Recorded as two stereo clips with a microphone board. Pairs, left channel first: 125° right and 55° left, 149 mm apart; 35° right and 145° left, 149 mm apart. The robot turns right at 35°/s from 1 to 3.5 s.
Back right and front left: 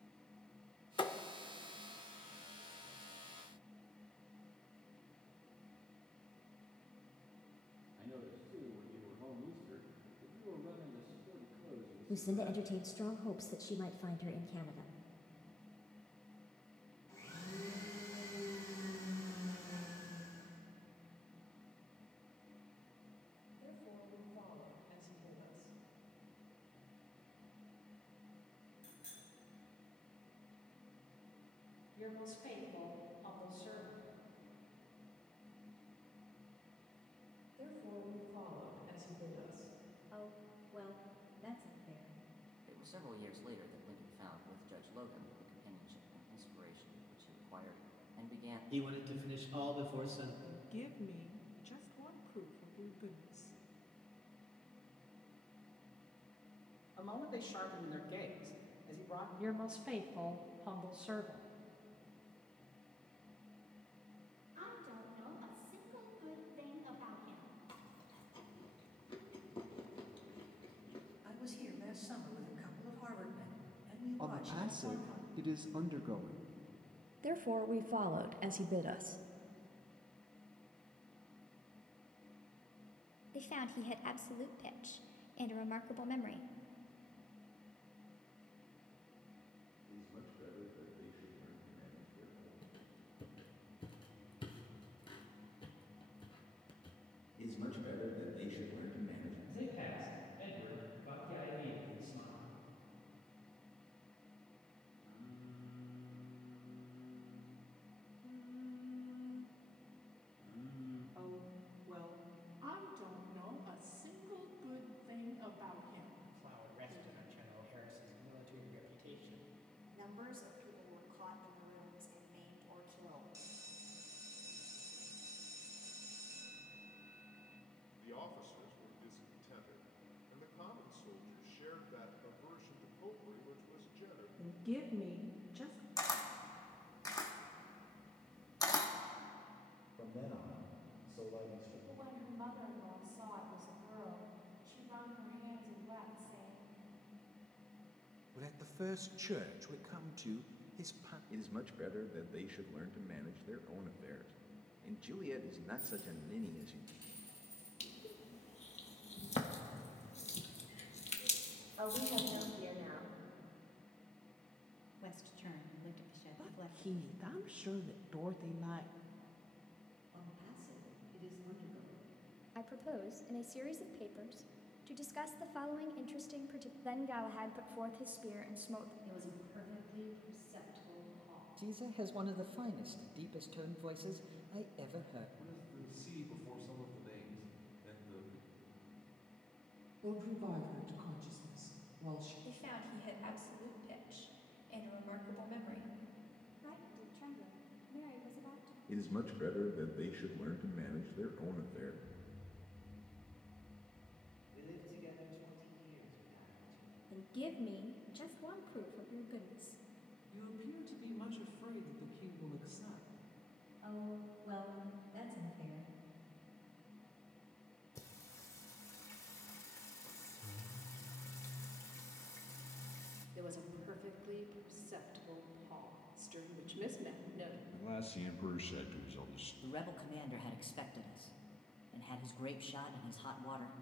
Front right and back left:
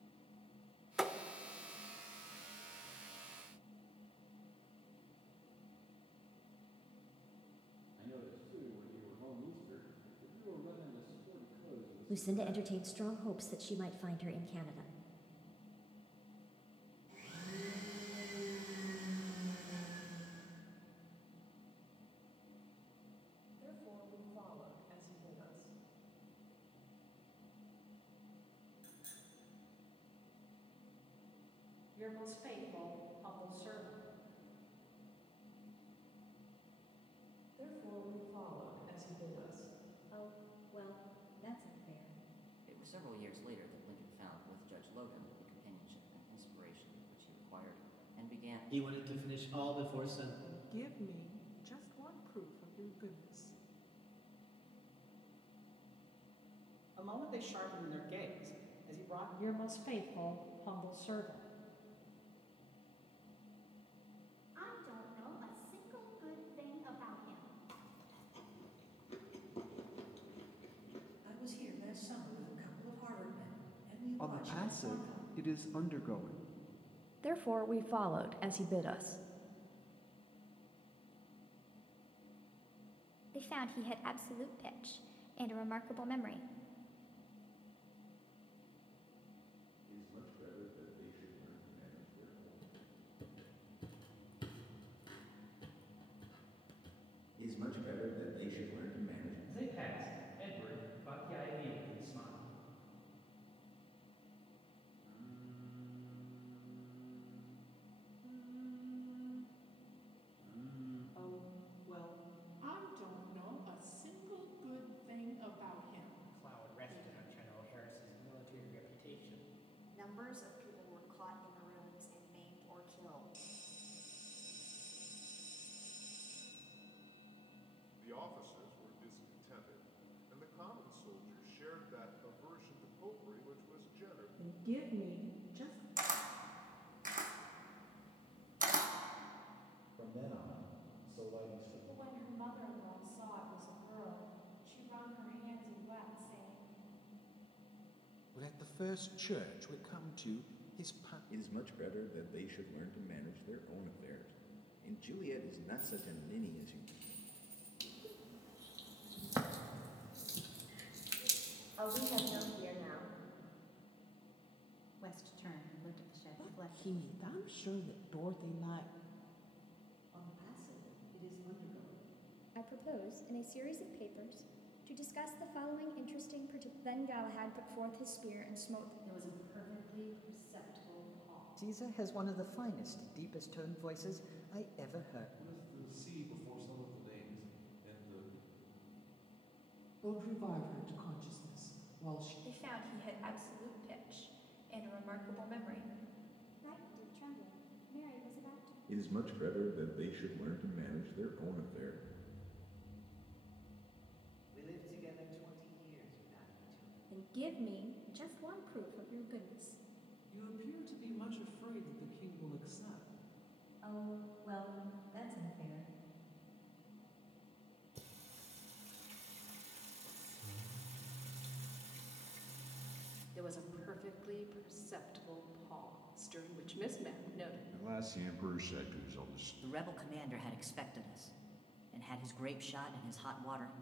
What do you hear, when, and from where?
1.0 s a thud: 130° right, 0.6 m; by 1.2 s 125° right, 0.6 m
8.0 s a man speaking: 130° left, 1.7 m
12.1 s a woman speaking: 125° right, 0.5 m
17.1 s a blender: 170° left, 2.5 m
23.6 s a woman speaking: 140° right, 4.5 m
28.8 s a bicycle bell: 160° right, 4 m
31.9 s a woman speaking: 140° right, 4.5 m
37.6 s a woman speaking: 90° left, 6 m
40.1 s a woman speaking: 25° right, 1.1 m
42.7 s a man speaking: 115° left, 1.2 m
48.7 s a man speaking: 95° left, 1.8 m
50.4 s a woman speaking: 95° right, 0.8 m
57.0 s a man speaking: straight behind, 1.6 m
59.4 s a woman speaking: 25° right, 0.8 m
64.5 s a woman speaking: 75° left, 3.5 m
67.7 s chewing: 75° right, 1.3 m
71.2 s a man speaking: 140° left, 3 m
74.2 s a man speaking: 35° left, 0.7 m
77.2 s a woman speaking: 65° left, 0.5 m
83.3 s a woman speaking: 115° right, 0.6 m
89.9 s a man speaking: straight behind, 1.9 m
92.6 s a squeak: 85° right, 1.4 m
97.4 s a man speaking: 160° right, 6 m
99.5 s a man speaking: 120° right, 6 m
105.0 s singing: 175° right, 1.5 m
111.2 s a woman speaking: 5° right, 1.1 m
112.6 s a woman speaking: 110° left, 1.9 m
116.2 s a man speaking: 35° left, 2.5 m
119.9 s a woman speaking: 65° left, 1.9 m
123.3 s a bell: 10° right, 0.9 m
128.0 s a man speaking: 145° right, 1.4 m
134.4 s a woman speaking: 145° left, 1.0 m
136.0 s a camera shutter: 170° left, 1.1 m
140.0 s a man speaking: 175° left, 1.9 m
141.9 s a woman speaking: 115° left, 4.5 m
148.3 s a man speaking: 5° left, 0.6 m
151.3 s a man speaking: 25° right, 0.8 m
155.8 s a dropped coin: 115° left, 6 m
157.8 s crushing: 150° right, 1.0 m
161.8 s a woman speaking: 85° left, 2 m
165.0 s a woman speaking: 95° right, 1.3 m
166.4 s a woman speaking: 20° right, 0.5 m
170.1 s a man speaking: 85° left, 5 m
172.6 s a woman speaking: 35° right, 0.8 m
176.8 s a woman speaking: 135° left, 0.7 m
179.0 s a woman speaking: 100° left, 5 m
181.6 s a man speaking: 25° left, 0.7 m
185.4 s a man speaking: 160° left, 2 m
190.0 s a woman speaking: 45° left, 2 m
192.4 s a woman speaking: 135° right, 2.5 m
196.6 s a woman speaking: 70° right, 2 m
198.9 s a man speaking: 165° left, 0.7 m
202.0 s an explosion: 15° left, 1.2 m
204.5 s a man speaking: 125° right, 5.5 m
207.1 s a woman speaking: 165° right, 1.0 m
210.3 s a woman speaking: 80° right, 2 m
213.8 s a woman speaking: 80° left, 5 m
217.9 s singing: 170° left, 0.8 m
223.3 s a woman speaking: 60° left, 1.4 m
227.7 s a man speaking: 155° right, 0.8 m
229.6 s a man speaking: 125° right, 0.7 m